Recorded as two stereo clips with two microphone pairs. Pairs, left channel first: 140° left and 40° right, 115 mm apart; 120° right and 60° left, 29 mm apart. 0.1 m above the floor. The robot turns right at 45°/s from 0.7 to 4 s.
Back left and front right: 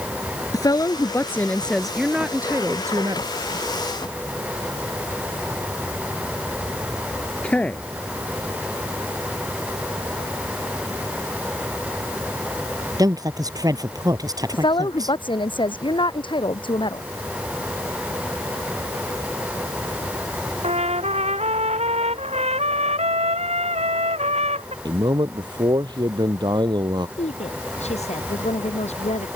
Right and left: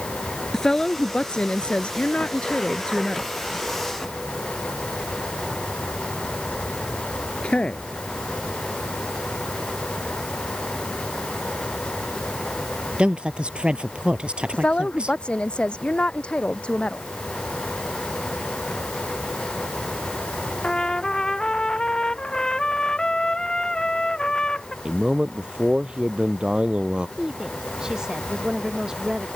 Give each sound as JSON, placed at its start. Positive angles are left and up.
{"t": 0.5, "sound": "a woman speaking", "azimuth_deg": 175}
{"t": 7.4, "sound": "a man speaking", "azimuth_deg": -145}
{"t": 13.0, "sound": "a woman speaking", "azimuth_deg": 10}
{"t": 14.5, "sound": "a woman speaking", "azimuth_deg": -175}
{"t": 20.6, "sound": "a trumpet", "azimuth_deg": -60}
{"t": 24.9, "sound": "a man speaking", "azimuth_deg": 5}
{"t": 27.2, "sound": "a woman speaking", "azimuth_deg": 125}